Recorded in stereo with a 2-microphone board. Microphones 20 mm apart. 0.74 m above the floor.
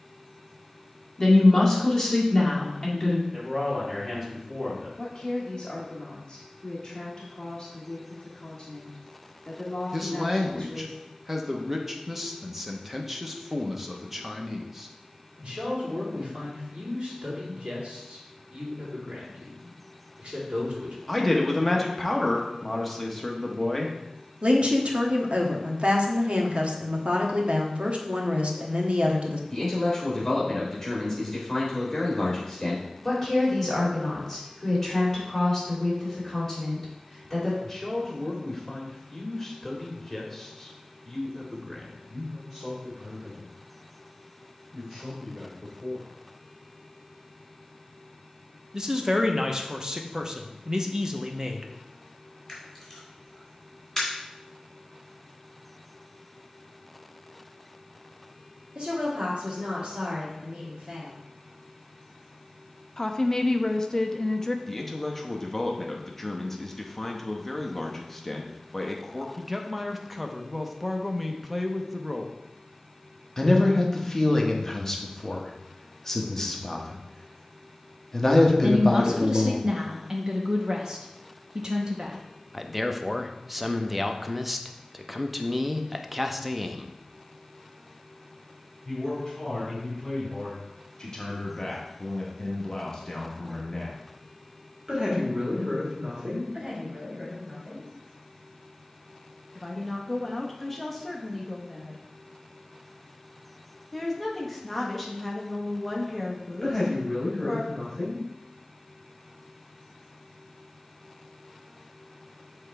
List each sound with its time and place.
1.2 s a woman speaking: 15° left (ahead or behind), 1.7 m
3.3 s a man speaking: 10° right (ahead or behind), 2.5 m
5.0 s a woman speaking: 20° left (ahead or behind), 1.2 m
9.9 s a man speaking: 15° right (ahead or behind), 0.8 m
15.4 s a man speaking: 60° right (ahead or behind), 2 m
21.1 s a man speaking: centre (ahead or behind), 1.1 m
24.4 s a woman speaking: 65° right (ahead or behind), 1.0 m
29.5 s a man speaking: 10° left (ahead or behind), 3 m
33.0 s a woman speaking: 5° left (ahead or behind), 3 m
37.6 s a man speaking: 10° left (ahead or behind), 1.6 m
42.1 s a man speaking: 20° right (ahead or behind), 2 m
48.7 s a man speaking: 30° right (ahead or behind), 0.7 m
52.5 s a camera shutter: 10° left (ahead or behind), 2.5 m
58.8 s a woman speaking: 60° right (ahead or behind), 1.5 m
63.0 s a woman speaking: 25° left (ahead or behind), 0.5 m
64.7 s a man speaking: 15° left (ahead or behind), 0.7 m
69.4 s a man speaking: 5° right (ahead or behind), 0.6 m
73.4 s a man speaking: 20° left (ahead or behind), 0.8 m
78.6 s a woman speaking: 35° right (ahead or behind), 0.7 m
82.5 s a man speaking: 5° right (ahead or behind), 0.5 m
88.8 s a man speaking: 20° left (ahead or behind), 3.5 m
91.0 s a man speaking: 30° left (ahead or behind), 0.9 m
94.9 s a woman speaking: 30° right (ahead or behind), 2.5 m
96.5 s a woman speaking: 55° right (ahead or behind), 2 m
99.5 s a woman speaking: centre (ahead or behind), 0.9 m
103.9 s a woman speaking: 5° left (ahead or behind), 0.9 m
106.6 s a woman speaking: 15° left (ahead or behind), 3 m